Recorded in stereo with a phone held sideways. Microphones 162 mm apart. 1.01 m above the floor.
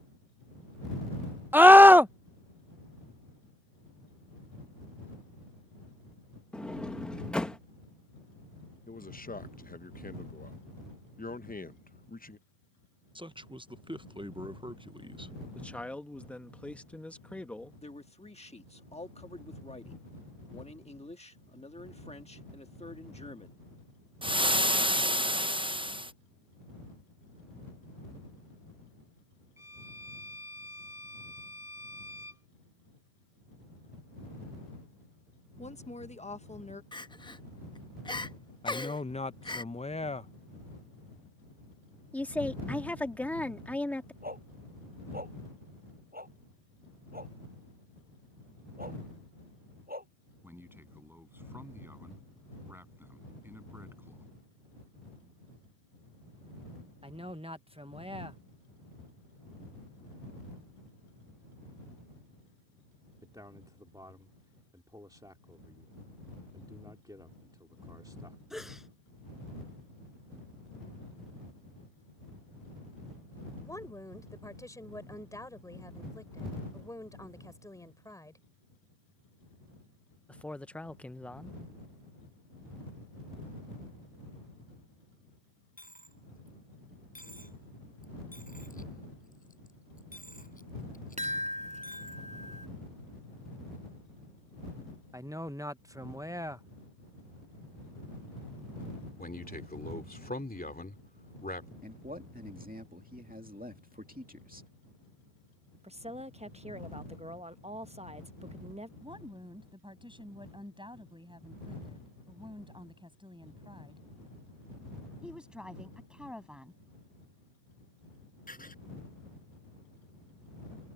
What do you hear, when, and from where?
1.5 s a scream: 15° right (ahead or behind)
6.5 s a sliding door: 5° left (ahead or behind)
8.9 s a man speaking: 70° left (ahead or behind)
13.2 s a man speaking: 35° right (ahead or behind)
15.6 s a man speaking: 10° left (ahead or behind)
17.8 s a man speaking: 45° left (ahead or behind)
24.2 s frying: 35° right (ahead or behind)
29.6 s a violin: 20° right (ahead or behind)
35.6 s a woman speaking: 45° left (ahead or behind)
36.9 s crying: 30° left (ahead or behind)
38.6 s a man speaking: 45° left (ahead or behind)
42.1 s a woman speaking: 10° left (ahead or behind)
44.2 s a dog barking: 75° right (ahead or behind)
50.4 s a man speaking: 15° right (ahead or behind)
57.0 s a man speaking: 40° right (ahead or behind)
63.2 s a man speaking: 25° right (ahead or behind)
68.5 s a sneeze: 5° right (ahead or behind)
73.6 s a woman speaking: 20° left (ahead or behind)
80.3 s a man speaking: 10° left (ahead or behind)
85.8 s a dropped coin: 65° left (ahead or behind)
91.2 s a chime: 50° right (ahead or behind)
95.1 s a man speaking: 20° right (ahead or behind)
99.2 s a man speaking: 75° left (ahead or behind)
101.8 s a man speaking: 70° right (ahead or behind)
105.8 s a woman speaking: 45° right (ahead or behind)
109.0 s a woman speaking: 35° right (ahead or behind)
115.2 s a woman speaking: 5° right (ahead or behind)
118.5 s writing: 70° left (ahead or behind)